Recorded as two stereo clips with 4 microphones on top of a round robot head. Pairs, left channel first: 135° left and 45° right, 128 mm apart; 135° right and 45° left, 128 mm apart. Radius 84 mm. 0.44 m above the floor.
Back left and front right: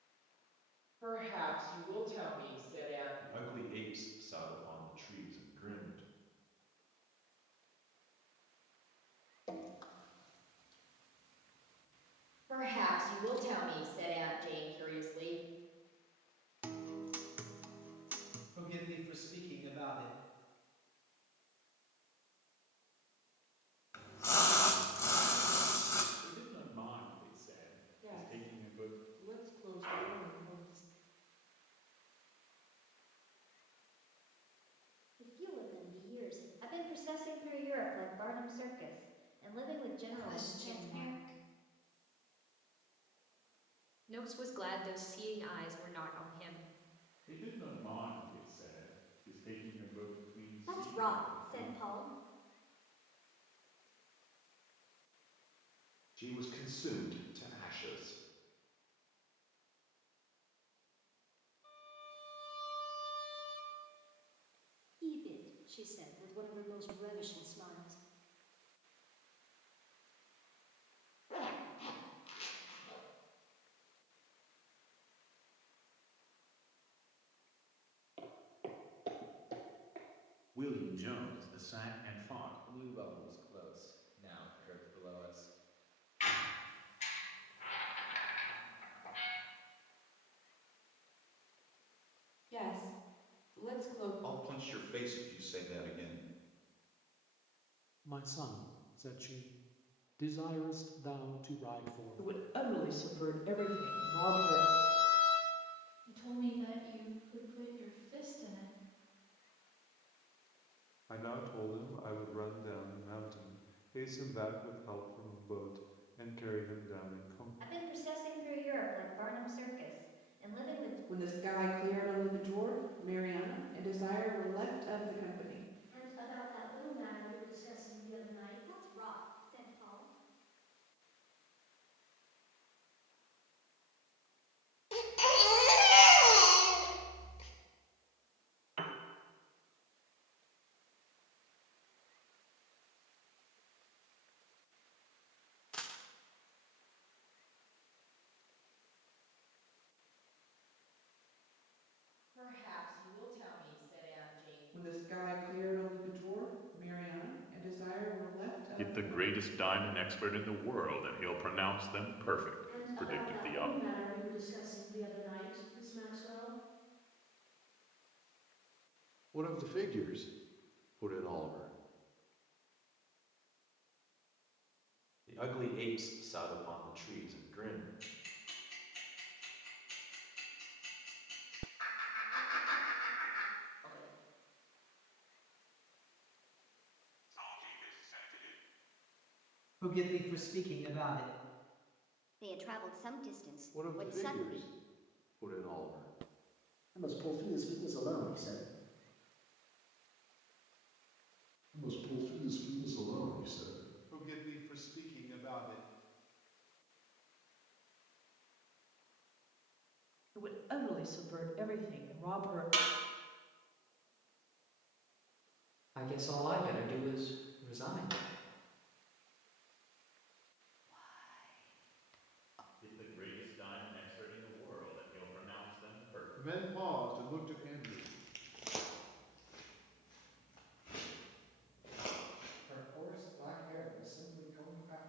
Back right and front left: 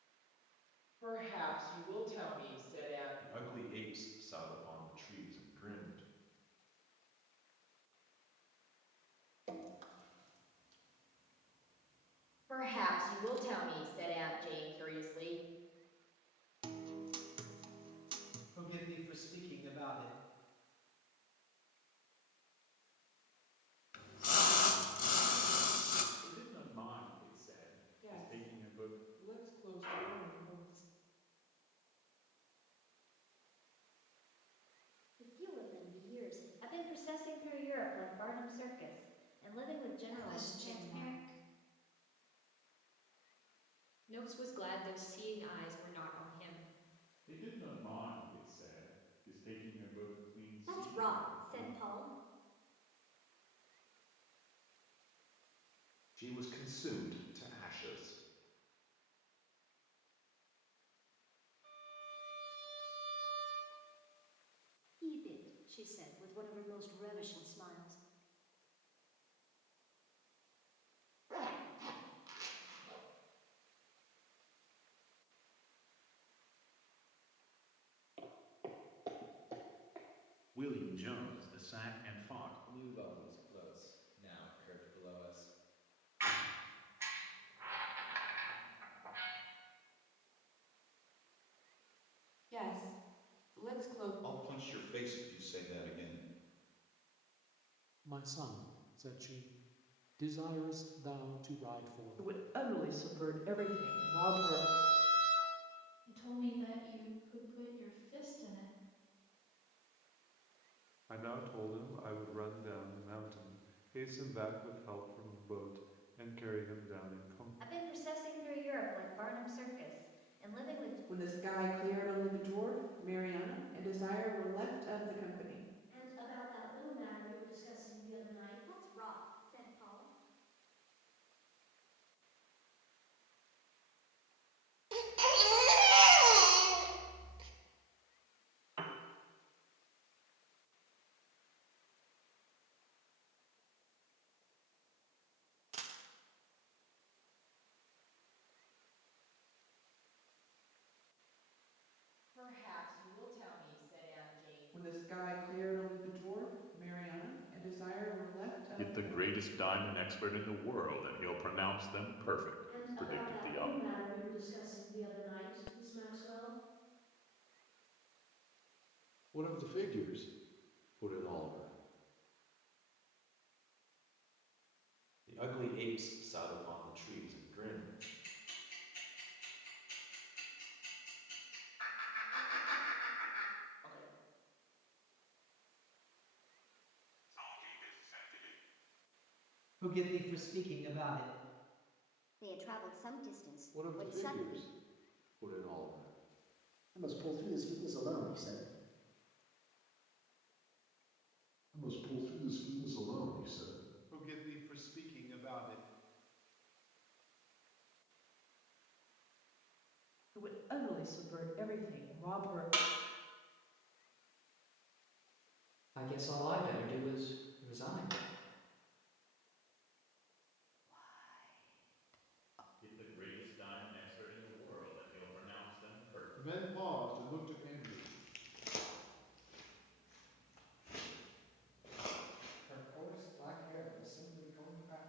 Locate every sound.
1.0 s a woman speaking: 130° right, 3.5 m; by 3.1 s 85° right, 4 m
3.2 s a man speaking: 50° right, 2 m
9.5 s dripping: 75° left, 1.0 m
12.5 s a woman speaking: 55° right, 2 m
16.6 s a guitar: 25° left, 0.5 m
18.6 s a man speaking: 85° right, 3 m
23.9 s a splash: 155° right, 0.5 m
26.2 s a man speaking: 60° right, 2 m
28.0 s a woman speaking: 95° right, 2.0 m
29.8 s a clunk: 115° right, 3 m
35.2 s a woman speaking: 15° right, 1.6 m
36.6 s a woman speaking: 95° right, 1.7 m
40.1 s a woman speaking: straight behind, 2.5 m
44.1 s a woman speaking: 140° right, 1.3 m
47.3 s a man speaking: 150° right, 2.5 m
50.7 s a woman speaking: 85° left, 1.4 m
56.2 s a man speaking: 170° left, 1.2 m
61.6 s a violin: 90° left, 1.4 m
65.0 s a woman speaking: 60° right, 1.2 m
71.3 s a zipper: 105° left, 0.9 m
78.2 s footsteps: 5° left, 0.7 m; by 80.1 s 25° right, 1.6 m
80.5 s a man speaking: 25° right, 1.2 m
82.7 s a man speaking: 110° right, 1.9 m
86.2 s a squeak: 115° left, 0.7 m
92.5 s a woman speaking: 145° left, 2 m
94.2 s a man speaking: 125° right, 1.9 m
98.0 s a man speaking: 80° left, 0.9 m
102.2 s a woman speaking: 115° left, 1.2 m
103.6 s a violin: straight behind, 1.6 m
106.1 s a woman speaking: 95° right, 2.5 m
111.1 s a man speaking: 105° left, 1.0 m
117.6 s a woman speaking: 45° right, 2.0 m
121.1 s a woman speaking: 20° right, 1.2 m
125.9 s a woman speaking: 170° right, 3 m
128.7 s a woman speaking: 70° right, 2 m
134.9 s a baby crying: 95° left, 0.9 m
138.8 s a piano: 10° right, 0.7 m
145.7 s a dropped coin: 50° left, 0.6 m
152.3 s a woman speaking: 75° right, 3.5 m
154.7 s a woman speaking: 45° right, 3 m
158.8 s a man speaking: 155° right, 0.8 m
162.7 s a woman speaking: 145° right, 1.8 m
169.3 s a man speaking: 130° right, 1.1 m
175.3 s a man speaking: 45° left, 1.6 m
178.0 s ticking: 140° right, 3 m
181.8 s laughter: 175° right, 2.5 m
187.3 s whispering: 175° left, 0.9 m
189.8 s a man speaking: 65° left, 2 m
192.4 s a woman speaking: 150° right, 0.8 m
193.7 s a man speaking: 60° left, 1.2 m
196.9 s a man speaking: 75° left, 1.6 m
201.7 s a man speaking: 55° right, 3 m
204.1 s a man speaking: 160° left, 1.5 m
210.3 s a woman speaking: 120° right, 1.3 m
212.7 s a snare drum: 25° right, 1.6 m
215.9 s a woman speaking: 130° right, 1.9 m
218.1 s a drawer: 5° right, 0.8 m
220.9 s whispering: 160° right, 0.8 m
222.8 s a man speaking: 155° right, 1.6 m
226.4 s a man speaking: 125° right, 1.0 m
227.8 s footsteps: 70° right, 0.7 m; by 232.6 s straight behind, 3.5 m
232.7 s a man speaking: 90° right, 3 m